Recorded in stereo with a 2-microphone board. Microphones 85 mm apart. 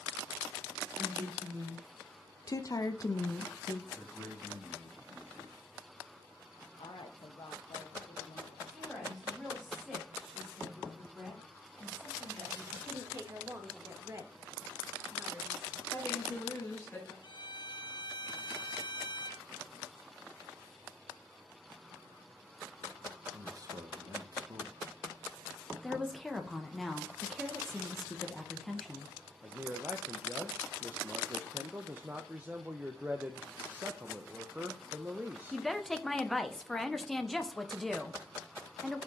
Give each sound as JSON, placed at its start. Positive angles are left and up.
{"t": 1.0, "sound": "a woman speaking", "side_deg": -60, "distance_m": 3.5}
{"t": 2.5, "sound": "a woman speaking", "side_deg": 45, "distance_m": 0.7}
{"t": 3.9, "sound": "a man speaking", "side_deg": 30, "distance_m": 2.5}
{"t": 6.8, "sound": "a woman speaking", "side_deg": 80, "distance_m": 0.8}
{"t": 8.7, "sound": "a woman speaking", "side_deg": -5, "distance_m": 4.0}
{"t": 12.8, "sound": "a woman speaking", "side_deg": -35, "distance_m": 1.4}
{"t": 15.9, "sound": "a woman speaking", "side_deg": 25, "distance_m": 2.0}
{"t": 17.2, "sound": "a violin", "side_deg": 65, "distance_m": 1.1}
{"t": 23.3, "sound": "a man speaking", "side_deg": -50, "distance_m": 1.2}
{"t": 25.8, "sound": "a woman speaking", "side_deg": 5, "distance_m": 1.1}
{"t": 29.4, "sound": "a man speaking", "side_deg": -20, "distance_m": 0.5}
{"t": 35.5, "sound": "a woman speaking", "side_deg": 5, "distance_m": 0.8}